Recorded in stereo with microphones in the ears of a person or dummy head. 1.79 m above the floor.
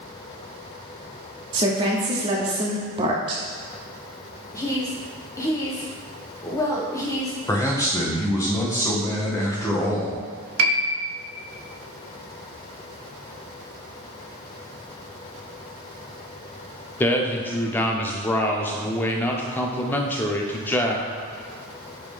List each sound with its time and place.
1.5 s a woman speaking: 30° right (ahead or behind), 0.5 m
4.5 s a woman speaking: 20° left (ahead or behind), 0.7 m
7.5 s a man speaking: 10° left (ahead or behind), 0.8 m
10.6 s a piano: 85° right, 0.7 m
17.0 s a man speaking: 10° left (ahead or behind), 0.6 m